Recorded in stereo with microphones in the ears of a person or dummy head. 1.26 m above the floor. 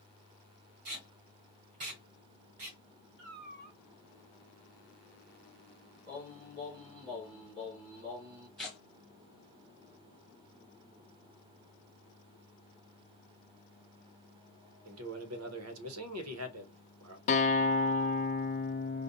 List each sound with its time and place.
0.8 s tape being pulled: 55° right (ahead or behind), 1.9 m
3.2 s a cat meowing: 55° right (ahead or behind), 3 m
6.1 s singing: 55° right (ahead or behind), 2.5 m
8.6 s tearing paper: centre (ahead or behind), 1.1 m
14.8 s a man speaking: 85° right, 1.0 m
17.3 s a guitar: 40° left (ahead or behind), 0.6 m